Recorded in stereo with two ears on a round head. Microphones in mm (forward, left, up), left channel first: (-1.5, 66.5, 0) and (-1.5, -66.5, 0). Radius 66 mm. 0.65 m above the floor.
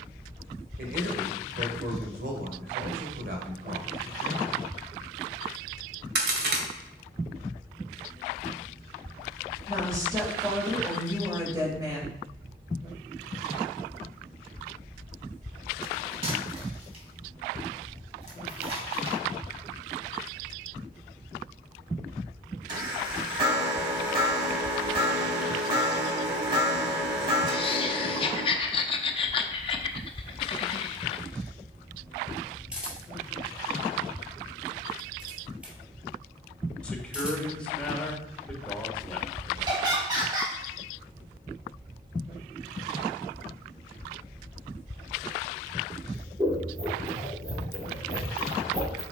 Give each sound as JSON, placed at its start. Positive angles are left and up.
{"t": 0.8, "sound": "a man speaking", "side_deg": -60, "distance_m": 2.5}
{"t": 6.2, "sound": "a crack", "side_deg": -85, "distance_m": 1.9}
{"t": 9.7, "sound": "a woman speaking", "side_deg": -25, "distance_m": 3.0}
{"t": 15.8, "sound": "a bell", "side_deg": -40, "distance_m": 3.0}
{"t": 22.7, "sound": "a chime", "side_deg": -30, "distance_m": 1.9}
{"t": 27.5, "sound": "laughter", "side_deg": 35, "distance_m": 0.8}
{"t": 32.7, "sound": "a camera shutter", "side_deg": -5, "distance_m": 2.5}
{"t": 36.8, "sound": "a man speaking", "side_deg": 5, "distance_m": 1.6}
{"t": 39.7, "sound": "laughter", "side_deg": -30, "distance_m": 1.0}
{"t": 46.1, "sound": "scissors", "side_deg": -25, "distance_m": 1.5}